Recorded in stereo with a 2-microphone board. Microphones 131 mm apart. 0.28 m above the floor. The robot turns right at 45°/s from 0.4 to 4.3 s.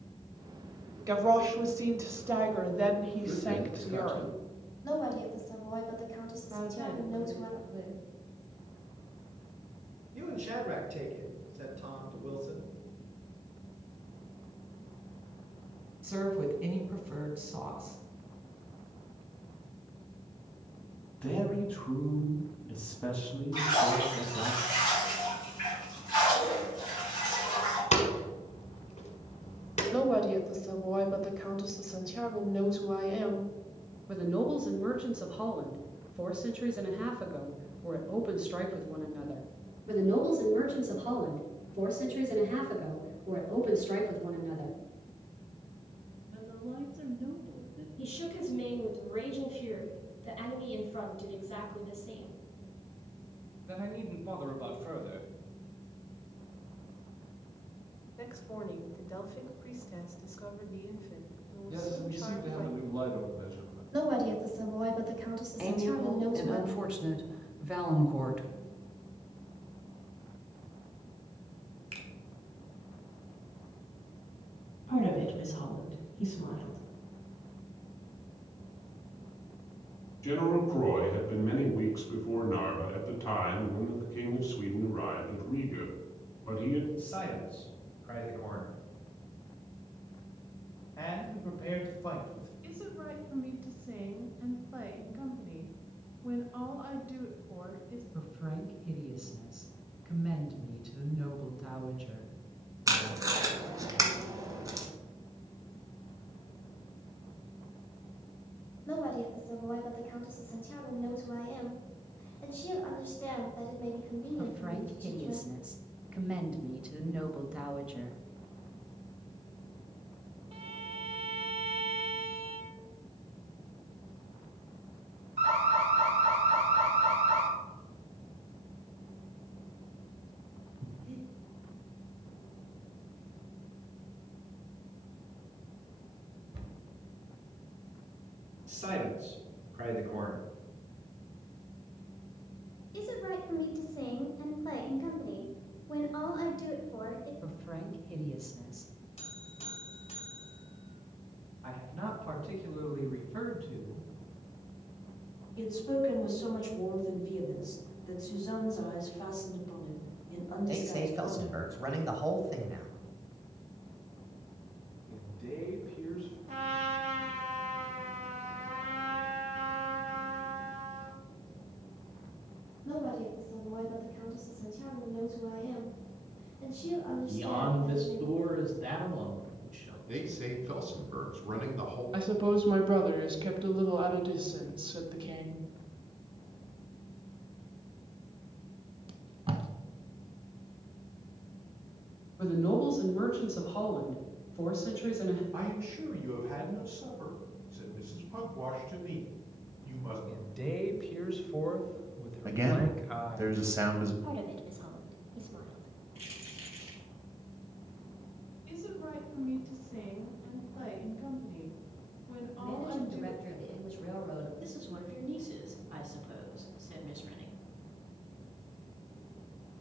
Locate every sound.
1.1 s a woman speaking: 25° right (ahead or behind), 1.0 m; by 4.2 s 20° left (ahead or behind), 1.0 m
3.3 s a man speaking: 150° right, 3.5 m; by 4.4 s 105° right, 3.5 m
4.8 s a woman speaking: 20° left (ahead or behind), 1.3 m
6.5 s a woman speaking: 30° right (ahead or behind), 1.1 m
10.1 s a man speaking: 65° right (ahead or behind), 2.5 m
16.0 s a woman speaking: 15° right (ahead or behind), 1.7 m
21.2 s a man speaking: 10° left (ahead or behind), 2.0 m
23.5 s a splash: 35° left (ahead or behind), 3 m
27.9 s hammering: 55° left (ahead or behind), 1.4 m
29.9 s a woman speaking: 5° right (ahead or behind), 1.3 m
34.1 s a woman speaking: 10° right (ahead or behind), 0.9 m
39.9 s a woman speaking: 70° right (ahead or behind), 3 m
46.3 s a woman speaking: 75° right (ahead or behind), 3.5 m
48.0 s a woman speaking: 55° left (ahead or behind), 3 m
53.7 s a man speaking: 15° right (ahead or behind), 1.4 m
58.2 s a woman speaking: 20° left (ahead or behind), 0.9 m
61.7 s a man speaking: 35° right (ahead or behind), 1.8 m
63.9 s a woman speaking: 35° right (ahead or behind), 1.7 m
65.6 s a woman speaking: 5° right (ahead or behind), 1.0 m
71.9 s a finger snap: 50° right (ahead or behind), 1.8 m
74.9 s a woman speaking: 55° left (ahead or behind), 4 m
80.2 s a man speaking: 25° left (ahead or behind), 3 m
87.0 s a man speaking: 15° left (ahead or behind), 1.7 m
91.0 s a man speaking: 20° left (ahead or behind), 1.5 m
92.6 s a woman speaking: 15° right (ahead or behind), 1.1 m
98.1 s a woman speaking: 5° right (ahead or behind), 1.7 m
102.9 s tape being pulled: 25° right (ahead or behind), 1.3 m
108.9 s a woman speaking: 15° left (ahead or behind), 1.3 m
114.4 s a woman speaking: 10° right (ahead or behind), 1.0 m
120.5 s a violin: 45° right (ahead or behind), 0.7 m
125.4 s an alarm: 55° right (ahead or behind), 3.5 m
130.8 s breathing: 55° right (ahead or behind), 2 m
136.5 s a cupboard door: 40° right (ahead or behind), 1.3 m
138.7 s a man speaking: 65° right (ahead or behind), 3 m
142.9 s a woman speaking: 30° left (ahead or behind), 1.1 m
147.4 s a woman speaking: centre (ahead or behind), 1.0 m
149.2 s a buzzer: 50° left (ahead or behind), 2 m
151.6 s a man speaking: 55° right (ahead or behind), 2 m
155.6 s a woman speaking: 30° left (ahead or behind), 2.5 m
160.7 s a man speaking: 25° right (ahead or behind), 1.6 m
165.1 s a man speaking: 5° left (ahead or behind), 1.8 m
166.5 s a trumpet: 60° right (ahead or behind), 1.5 m
172.8 s a woman speaking: 25° left (ahead or behind), 2.5 m
177.3 s a man speaking: 75° right (ahead or behind), 3 m
180.1 s a man speaking: 60° right (ahead or behind), 2 m
182.1 s a woman speaking: 40° right (ahead or behind), 1.2 m
189.1 s tape being pulled: 45° right (ahead or behind), 0.8 m
192.4 s a woman speaking: 20° left (ahead or behind), 1.4 m
195.5 s a man speaking: 15° right (ahead or behind), 2 m
200.3 s a man speaking: centre (ahead or behind), 1.0 m
202.4 s a man speaking: 20° right (ahead or behind), 1.1 m
204.2 s a woman speaking: 45° right (ahead or behind), 1.3 m
206.2 s keys jangling: 50° right (ahead or behind), 2.5 m
208.7 s a woman speaking: 45° left (ahead or behind), 4 m
212.6 s a woman speaking: 10° left (ahead or behind), 3.5 m
214.6 s a woman speaking: 60° right (ahead or behind), 2.5 m